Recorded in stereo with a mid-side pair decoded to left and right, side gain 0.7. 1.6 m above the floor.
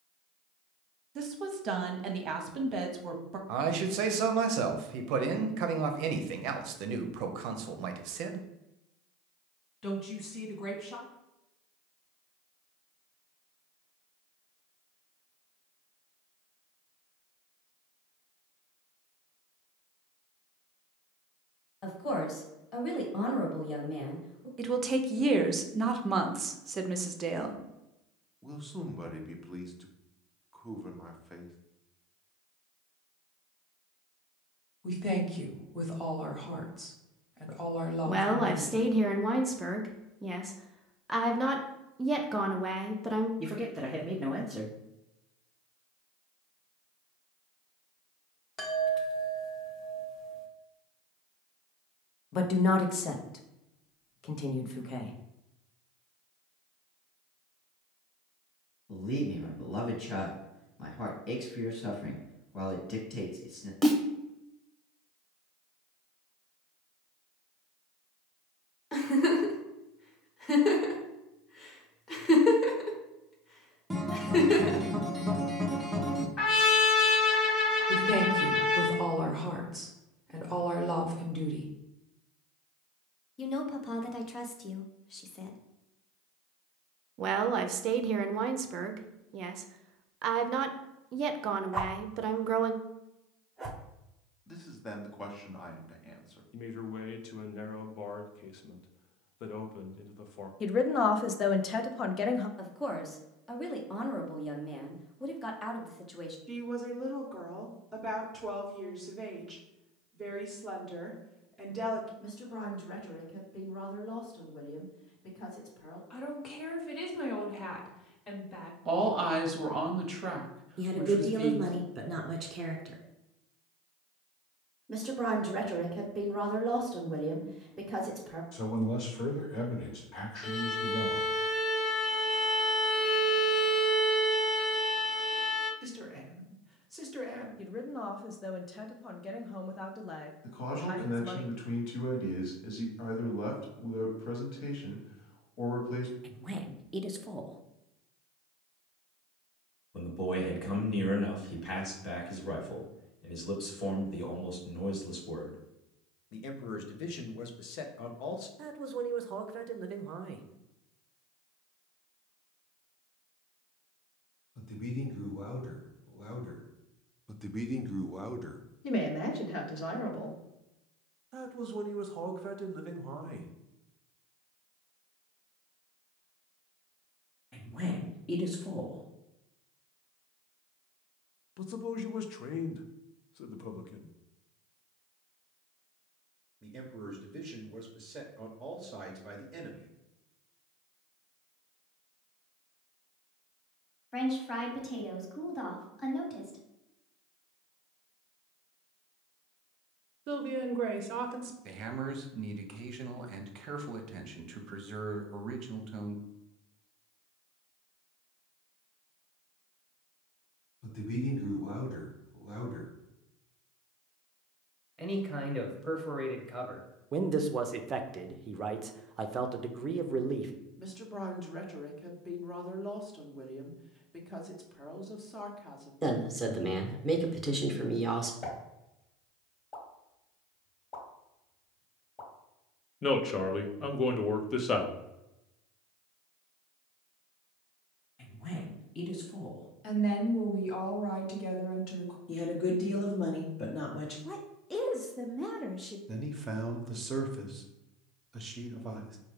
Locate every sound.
1.1 s a woman speaking: 45° right, 0.8 m
3.5 s a man speaking: 65° right, 0.6 m
9.8 s a woman speaking: 40° left, 1.7 m
21.8 s a woman speaking: 45° left, 1.6 m
24.6 s a woman speaking: 30° right, 0.6 m
28.4 s a man speaking: straight ahead, 0.7 m
34.8 s a woman speaking: 10° left, 1.2 m
38.1 s a woman speaking: 10° right, 0.5 m
43.4 s a man speaking: 5° right, 0.7 m
48.6 s a chime: 20° left, 1.0 m
52.3 s a woman speaking: 50° left, 0.7 m
58.9 s a man speaking: 45° left, 1.7 m
63.8 s a snare drum: 5° right, 1.1 m
68.9 s a giggle: 20° left, 1.1 m
73.9 s a guitar: 5° right, 0.6 m
76.4 s a trumpet: 25° left, 1.4 m
77.9 s a woman speaking: 5° right, 1.1 m
83.4 s a woman speaking: 35° left, 0.8 m
87.2 s a woman speaking: 55° right, 0.5 m
91.7 s a whoosh: 20° right, 1.0 m
94.5 s a man speaking: 25° left, 0.9 m
96.5 s a man speaking: 65° left, 0.6 m
100.6 s a woman speaking: 40° left, 0.5 m
102.6 s a woman speaking: 15° left, 0.9 m
106.5 s a woman speaking: 15° right, 1.0 m
112.2 s a woman speaking: 60° left, 1.3 m
116.1 s a woman speaking: 35° left, 1.3 m
118.8 s a woman speaking: 40° right, 0.8 m
120.8 s a woman speaking: 35° right, 1.2 m
124.9 s a woman speaking: 20° right, 1.0 m
128.5 s a man speaking: 60° left, 1.1 m
130.4 s a violin: 35° left, 0.5 m
135.8 s a man speaking: 5° left, 1.1 m
137.6 s a woman speaking: 25° left, 0.5 m
140.4 s a man speaking: 65° left, 1.3 m
146.2 s a woman speaking: 10° right, 0.5 m
149.9 s a man speaking: 35° left, 1.6 m
156.3 s a man speaking: 65° left, 0.6 m
158.6 s a man speaking: 55° right, 0.6 m
164.6 s a man speaking: 35° left, 1.5 m
167.3 s a man speaking: straight ahead, 0.5 m
168.8 s a woman speaking: 60° left, 1.0 m
171.3 s a man speaking: 50° right, 0.7 m
177.5 s a woman speaking: 15° left, 0.9 m
181.6 s a man speaking: 65° left, 0.5 m
186.6 s a man speaking: 20° right, 0.9 m
194.1 s a woman speaking: 30° left, 1.4 m
200.3 s a woman speaking: 60° right, 0.5 m
201.7 s a man speaking: 50° right, 0.7 m
210.8 s a man speaking: 50° left, 1.5 m
215.0 s a man speaking: 10° right, 1.1 m
217.1 s a man speaking: 35° right, 0.6 m
220.8 s a woman speaking: 15° left, 1.0 m
226.0 s a man speaking: 10° right, 1.0 m
228.4 s a pop: 35° left, 1.5 m
233.0 s a man speaking: 35° left, 0.6 m
238.2 s a woman speaking: 45° left, 1.7 m
239.8 s a woman speaking: 65° left, 1.3 m
242.3 s a woman speaking: 45° left, 1.1 m
244.2 s a woman speaking: 10° left, 0.6 m
246.1 s a man speaking: 25° right, 0.9 m